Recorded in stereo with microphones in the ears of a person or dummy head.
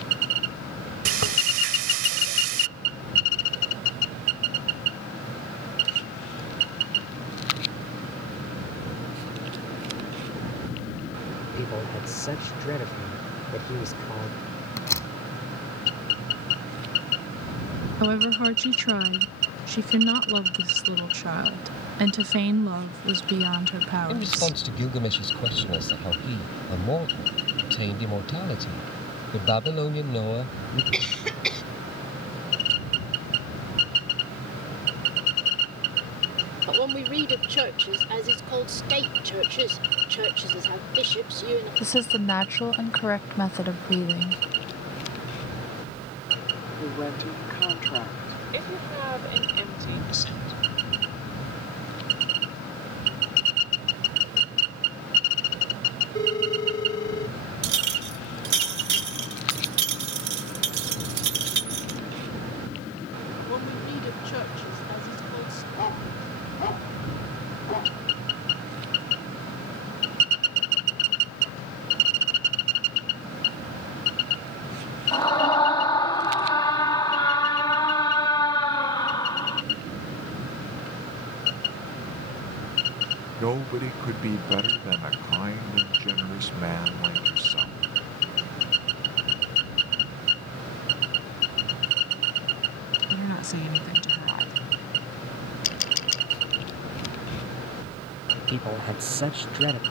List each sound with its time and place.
1.1 s frying: 60° right (ahead or behind)
11.4 s a man speaking: 15° left (ahead or behind)
14.8 s a door slam: 15° left (ahead or behind)
18.0 s a woman speaking: 70° right (ahead or behind)
24.1 s a man speaking: 30° left (ahead or behind)
30.9 s a cough: centre (ahead or behind)
36.7 s a woman speaking: 60° right (ahead or behind)
41.8 s a woman speaking: 15° left (ahead or behind)
46.8 s a woman speaking: 10° left (ahead or behind)
48.5 s a woman speaking: 20° right (ahead or behind)
50.1 s a man speaking: 45° left (ahead or behind)
56.1 s a phone ringing: 20° left (ahead or behind)
57.6 s a clink: 75° right (ahead or behind)
63.4 s a woman speaking: 80° left
65.8 s a dog barking: 50° left (ahead or behind)
75.1 s a scream: 25° left (ahead or behind)
83.4 s a man speaking: 20° right (ahead or behind)
93.1 s a woman speaking: 75° left (ahead or behind)
95.6 s a camera shutter: 45° left (ahead or behind)
98.4 s a man speaking: 30° right (ahead or behind)